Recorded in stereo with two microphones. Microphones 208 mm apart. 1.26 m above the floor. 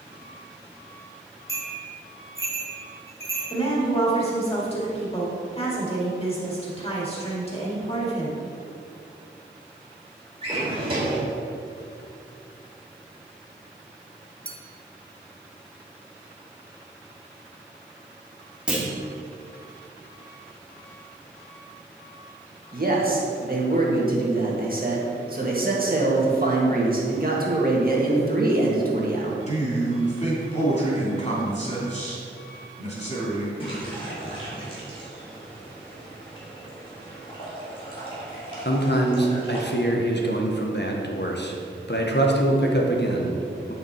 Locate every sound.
1.5 s a bell: 15° left (ahead or behind), 2.5 m
3.5 s a woman speaking: 30° left (ahead or behind), 2.5 m
10.4 s a drawer: 25° right (ahead or behind), 3 m
14.4 s a clink: 45° right (ahead or behind), 0.9 m
18.7 s a clunk: 5° right (ahead or behind), 1.7 m
22.7 s a man speaking: 45° right (ahead or behind), 1.7 m
29.5 s a man speaking: 35° left (ahead or behind), 3 m
33.6 s a splash: 25° left (ahead or behind), 2.5 m
38.6 s a man speaking: 55° left (ahead or behind), 1.0 m